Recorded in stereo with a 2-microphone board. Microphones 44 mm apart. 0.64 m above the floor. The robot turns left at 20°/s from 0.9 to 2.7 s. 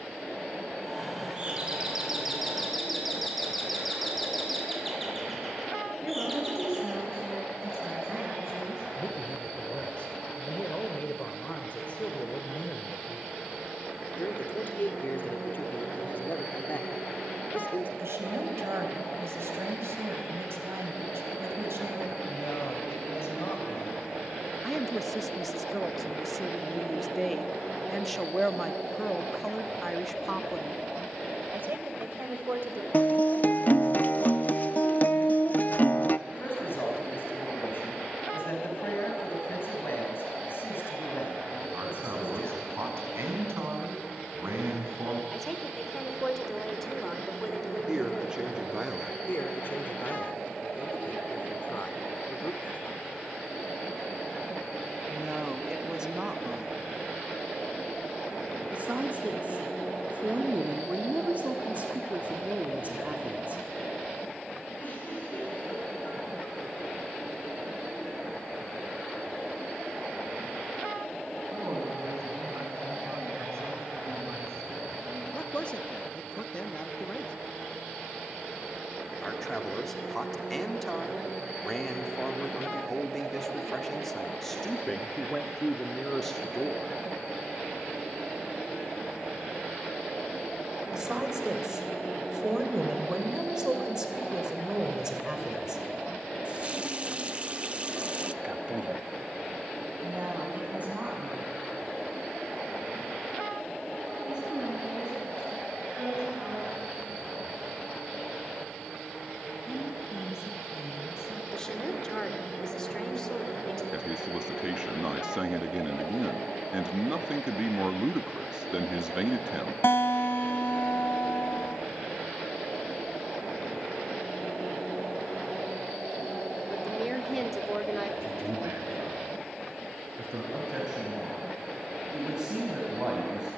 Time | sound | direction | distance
1.4 | a doorbell | 30° right (ahead or behind) | 4.5 m
6.0 | a woman speaking | 15° right (ahead or behind) | 8 m
9.0 | a man speaking | 30° left (ahead or behind) | 2 m
14.2 | a man speaking | 45° left (ahead or behind) | 2.0 m
18.0 | a woman speaking | 70° right (ahead or behind) | 4.5 m
22.3 | a woman speaking | 70° left (ahead or behind) | 3.5 m
24.6 | a woman speaking | centre (ahead or behind) | 0.8 m
31.5 | a woman speaking | 50° right (ahead or behind) | 2.5 m
32.9 | a guitar | 40° left (ahead or behind) | 0.7 m
36.3 | a man speaking | 55° left (ahead or behind) | 5.5 m
41.7 | a man speaking | 65° right (ahead or behind) | 6.5 m
45.3 | a woman speaking | 5° left (ahead or behind) | 2.5 m
47.9 | a man speaking | 15° right (ahead or behind) | 1.7 m
49.3 | a man speaking | 50° left (ahead or behind) | 1.6 m
55.1 | a woman speaking | 15° right (ahead or behind) | 1.1 m
58.7 | a woman speaking | 35° right (ahead or behind) | 1.6 m
64.8 | a giggle | 45° left (ahead or behind) | 8.5 m
71.5 | a woman speaking | 80° right | 8 m
75.3 | a man speaking | 25° left (ahead or behind) | 0.7 m
79.2 | a man speaking | 5° left (ahead or behind) | 1.9 m
84.4 | a man speaking | 5° left (ahead or behind) | 1.3 m
90.9 | a woman speaking | 15° right (ahead or behind) | 3 m
96.5 | a running tap | 25° right (ahead or behind) | 0.6 m
98.4 | a man speaking | 25° right (ahead or behind) | 1.0 m
100.0 | a woman speaking | 35° right (ahead or behind) | 5.5 m
104.2 | a woman speaking | 20° right (ahead or behind) | 9 m
109.7 | a woman speaking | 80° left | 4.5 m
111.5 | a woman speaking | 15° left (ahead or behind) | 2.5 m
113.9 | a man speaking | 20° right (ahead or behind) | 0.8 m
119.8 | a guitar | 60° left (ahead or behind) | 0.7 m
126.7 | a woman speaking | centre (ahead or behind) | 1.9 m
128.2 | a man speaking | 70° right (ahead or behind) | 8.5 m
130.5 | a man speaking | 15° right (ahead or behind) | 4 m